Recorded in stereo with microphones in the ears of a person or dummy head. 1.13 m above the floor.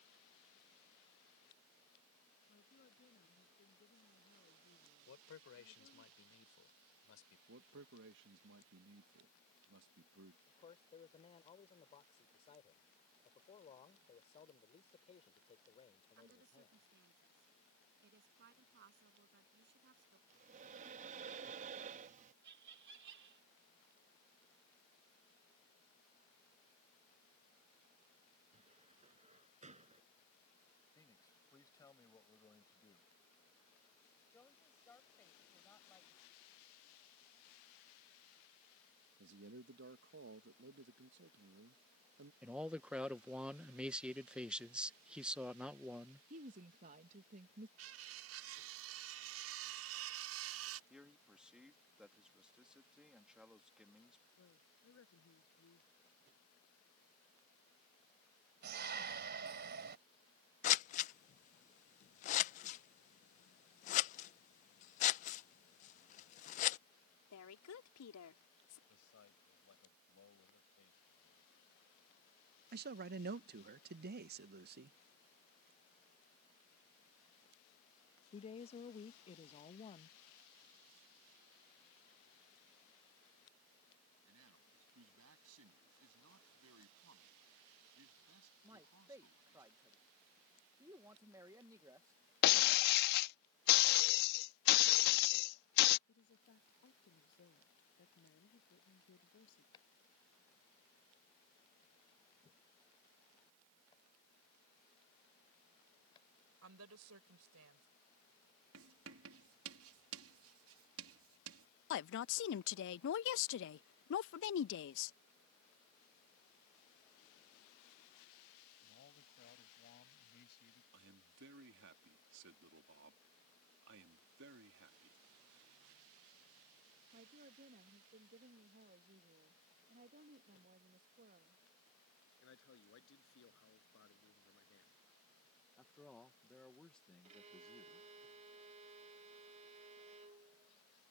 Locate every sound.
2.5 s a woman speaking: 50° left (ahead or behind)
5.1 s a man speaking: 70° left (ahead or behind)
7.5 s a man speaking: 70° right (ahead or behind)
10.5 s a man speaking: 30° left (ahead or behind)
16.2 s a woman speaking: 50° right (ahead or behind)
20.3 s breathing: 45° right (ahead or behind)
22.4 s laughter: 55° right (ahead or behind)
28.5 s a cupboard door: 30° right (ahead or behind)
30.9 s a man speaking: 20° left (ahead or behind)
34.3 s a woman speaking: 15° left (ahead or behind)
39.2 s a man speaking: 55° right (ahead or behind)
42.4 s a man speaking: 5° right (ahead or behind)
46.3 s a woman speaking: 45° right (ahead or behind)
47.8 s cutlery clinking: 75° right (ahead or behind)
50.9 s a man speaking: centre (ahead or behind)
54.4 s a woman speaking: 85° left
58.6 s a shout: 45° right (ahead or behind)
60.6 s scissors: 40° left (ahead or behind)
67.3 s a woman speaking: 85° left
68.9 s a man speaking: 80° left
72.7 s a man speaking: 45° right (ahead or behind)
78.3 s a woman speaking: 30° left (ahead or behind)
84.2 s a man speaking: 85° right
88.6 s a man speaking: 10° right (ahead or behind)
92.4 s breaking glass: 55° left (ahead or behind)
96.1 s a woman speaking: 60° left (ahead or behind)
99.7 s chopping: 25° left (ahead or behind)
106.6 s a woman speaking: 85° right
108.7 s writing: 75° right (ahead or behind)
111.9 s a woman speaking: 65° left (ahead or behind)
118.8 s a man speaking: 55° left (ahead or behind)
120.9 s a man speaking: 70° right (ahead or behind)
127.1 s a woman speaking: 40° right (ahead or behind)
132.4 s a man speaking: 70° left (ahead or behind)
135.8 s a man speaking: 5° left (ahead or behind)
137.2 s a violin: 40° right (ahead or behind)